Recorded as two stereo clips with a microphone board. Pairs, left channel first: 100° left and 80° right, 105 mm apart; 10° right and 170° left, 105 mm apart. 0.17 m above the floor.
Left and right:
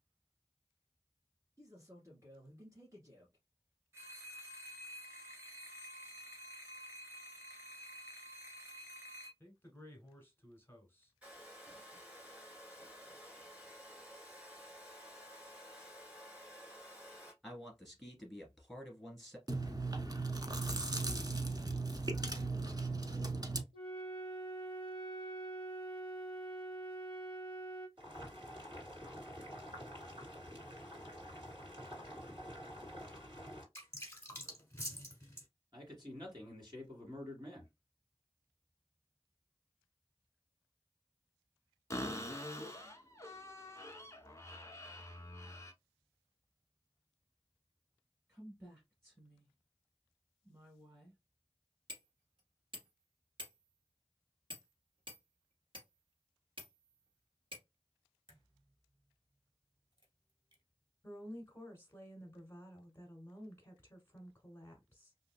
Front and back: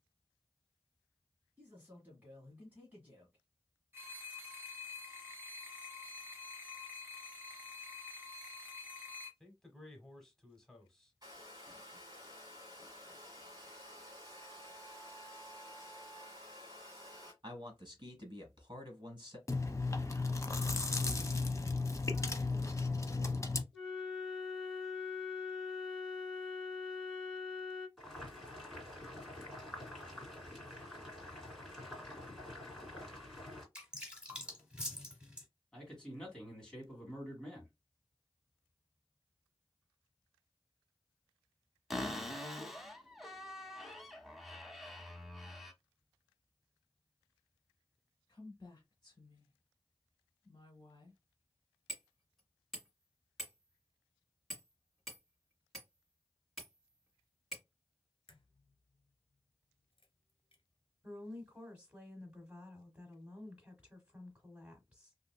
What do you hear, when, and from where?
1.6 s a man speaking: 125° right, 1.7 m
3.9 s a phone ringing: 135° right, 1.1 m
9.4 s a man speaking: 70° left, 1.1 m
11.2 s a hair dryer: 155° right, 1.4 m
17.4 s a man speaking: 170° right, 1.5 m
19.5 s chewing: 60° right, 0.5 m
23.7 s a flute: 100° right, 1.9 m
28.0 s boiling: 100° right, 2.5 m
33.8 s dripping: 100° left, 1.1 m
35.7 s a man speaking: 90° right, 2 m
41.9 s a cupboard door: 80° left, 0.6 m
48.3 s a woman speaking: 30° right, 1.2 m
51.9 s hammering: 100° right, 2 m
58.3 s a crack: 40° right, 1.6 m
61.0 s a woman speaking: 110° left, 1.0 m